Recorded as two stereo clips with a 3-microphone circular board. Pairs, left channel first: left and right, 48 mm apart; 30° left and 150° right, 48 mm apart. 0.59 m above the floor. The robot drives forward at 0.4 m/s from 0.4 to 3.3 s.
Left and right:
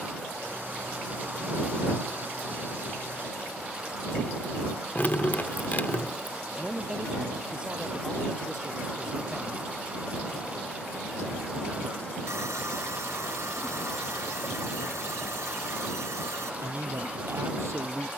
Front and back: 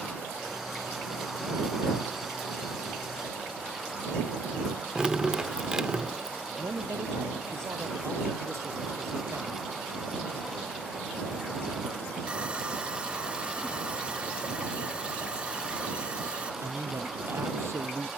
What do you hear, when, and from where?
5.0 s dripping: 140° left
6.6 s a man speaking: 160° right
12.3 s sawing: 80° right
16.6 s a man speaking: 120° right